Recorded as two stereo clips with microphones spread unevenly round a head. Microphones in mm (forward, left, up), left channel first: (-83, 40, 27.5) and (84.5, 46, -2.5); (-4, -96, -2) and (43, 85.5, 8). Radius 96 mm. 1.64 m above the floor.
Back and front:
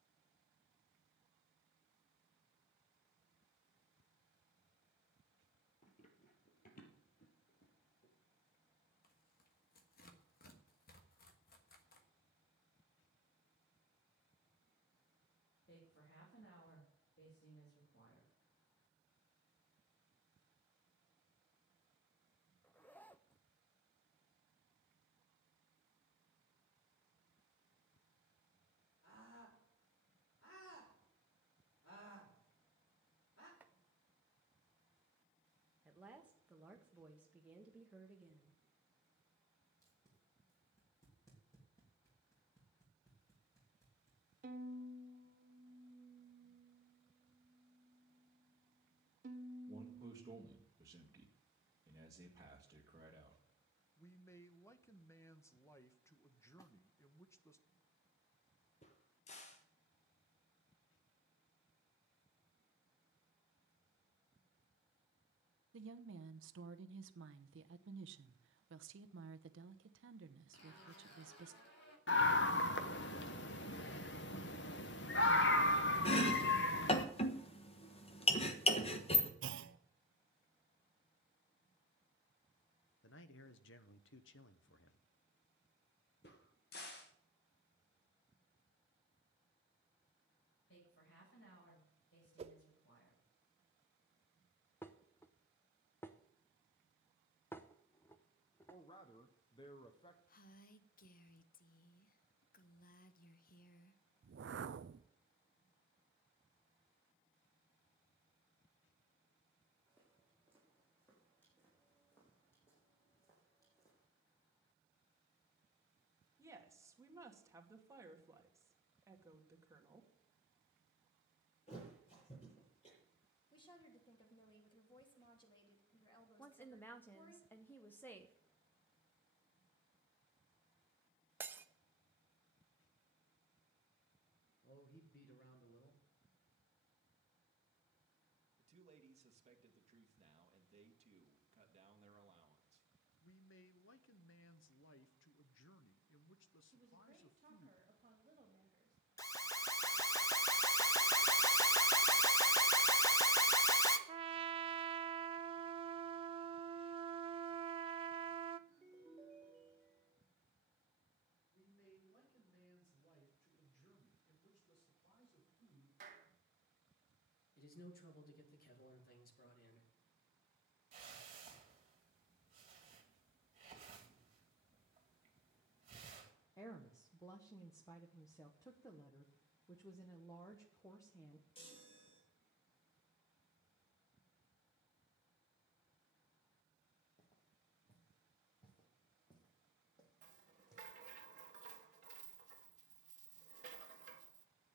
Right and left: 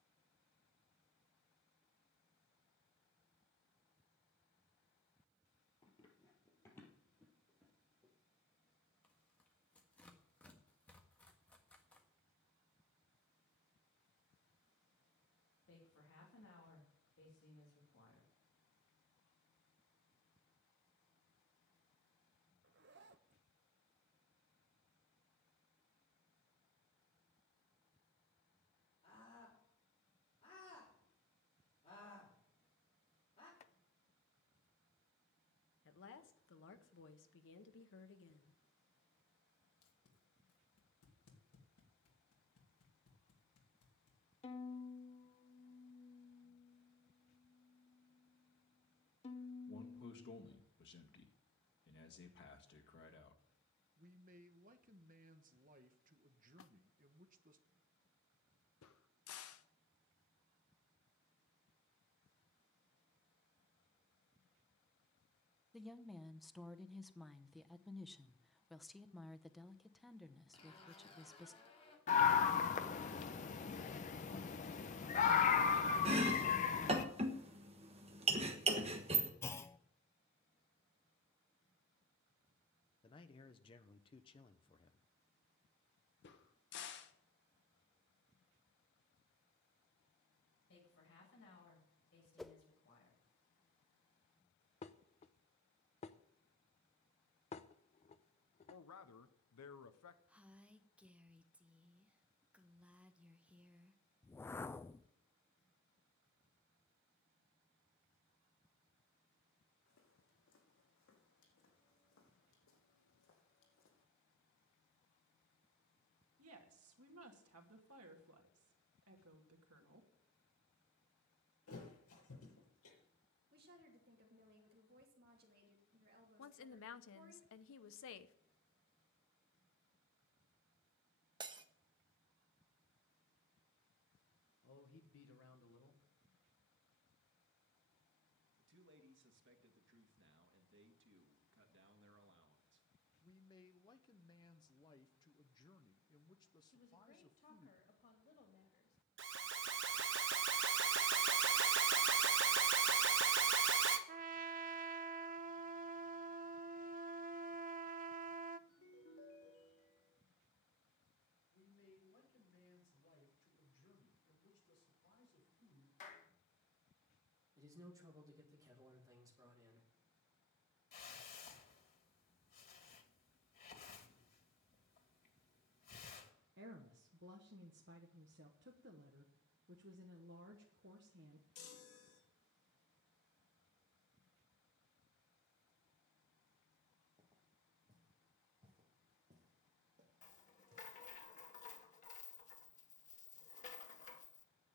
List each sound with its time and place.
5.8 s running footsteps: 160° right, 2.5 m; by 8.1 s 160° left, 4 m
9.0 s tearing paper: 170° left, 1.5 m
15.7 s a woman speaking: 135° right, 3 m
22.6 s a zipper: 105° left, 0.7 m
29.0 s a scream: 165° right, 6 m
33.6 s chopping: 85° right, 0.6 m
35.9 s a woman speaking: 85° right, 1.5 m
39.8 s tape being pulled: 100° right, 3 m
44.4 s a violin: 50° right, 1.4 m
49.7 s a man speaking: 75° right, 1.9 m
54.0 s a man speaking: 115° left, 1.0 m
56.6 s a splash: 110° right, 0.8 m
58.8 s a crack: 120° right, 1.0 m
65.7 s a woman speaking: 15° right, 0.9 m
70.5 s a zipper: 165° right, 2 m
72.1 s a scream: 160° right, 1.0 m
76.0 s chopping: 135° left, 1.3 m
79.4 s a clunk: 25° right, 0.7 m
83.0 s a man speaking: 170° right, 0.9 m
86.2 s a crack: 140° right, 1.3 m
90.7 s a woman speaking: 140° right, 7.5 m
92.4 s a whoosh: 10° right, 0.6 m
94.8 s dishes clattering: 130° right, 0.6 m
98.7 s a man speaking: 110° right, 1.0 m
100.3 s a woman speaking: 160° left, 0.8 m
104.2 s a whoosh: 25° right, 0.5 m
109.9 s footsteps: 95° right, 5.5 m; by 114.0 s 110° right, 3.5 m
116.4 s a woman speaking: 75° left, 2.5 m
121.7 s a thud: 120° right, 7 m
123.5 s a woman speaking: 120° left, 3 m
126.4 s a woman speaking: 105° right, 0.9 m
131.4 s breaking glass: 85° left, 0.9 m
134.6 s a man speaking: 130° right, 1.5 m
138.6 s a man speaking: 55° left, 1.8 m
143.2 s a man speaking: 175° right, 0.9 m
146.7 s a woman speaking: 65° right, 2.5 m
149.2 s an alarm: 110° left, 1.1 m
154.1 s a trumpet: 60° left, 0.5 m
158.7 s a ringtone: 90° right, 3.5 m
161.5 s a man speaking: 140° right, 6.5 m
166.0 s a clap: 55° right, 1.3 m
167.6 s a man speaking: 150° left, 2.5 m
170.9 s a whoosh: 60° right, 2.5 m
176.6 s a woman speaking: 110° left, 1.3 m
181.6 s a chime: 115° right, 2 m
187.2 s footsteps: 150° left, 3 m; by 190.9 s 115° left, 4 m
190.2 s a rattle: 55° right, 1.5 m